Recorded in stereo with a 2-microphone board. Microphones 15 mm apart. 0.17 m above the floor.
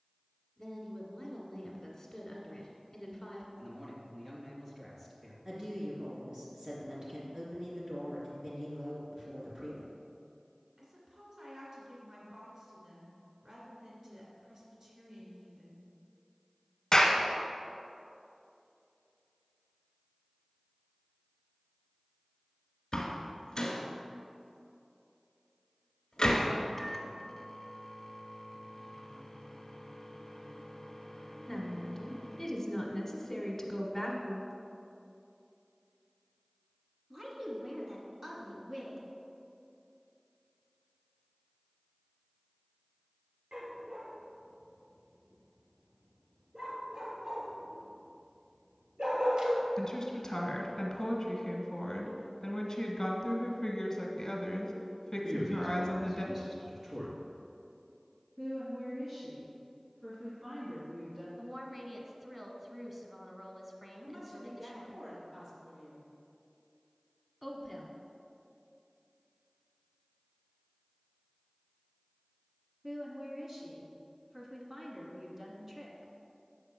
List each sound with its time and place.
0.6 s a woman speaking: 25° left (ahead or behind), 1.8 m
3.6 s a man speaking: 15° right (ahead or behind), 2.5 m
5.5 s a woman speaking: 40° right (ahead or behind), 3 m
10.8 s a woman speaking: 45° right (ahead or behind), 2.5 m
16.9 s a clap: 35° left (ahead or behind), 1.1 m
22.9 s a door slam: 45° left (ahead or behind), 1.3 m
26.8 s a microwave: 15° left (ahead or behind), 0.8 m
31.5 s a woman speaking: 15° left (ahead or behind), 1.2 m
37.1 s a woman speaking: 35° right (ahead or behind), 1.8 m
43.5 s a dog barking: 65° right (ahead or behind), 1.6 m
49.8 s a woman speaking: 30° left (ahead or behind), 1.3 m
55.2 s a man speaking: 20° right (ahead or behind), 2.5 m
58.4 s a woman speaking: 20° right (ahead or behind), 2.5 m
61.4 s a woman speaking: 10° right (ahead or behind), 1.1 m
64.0 s a woman speaking: 35° right (ahead or behind), 2 m
67.4 s a woman speaking: centre (ahead or behind), 1.2 m
72.8 s a woman speaking: 30° right (ahead or behind), 1.6 m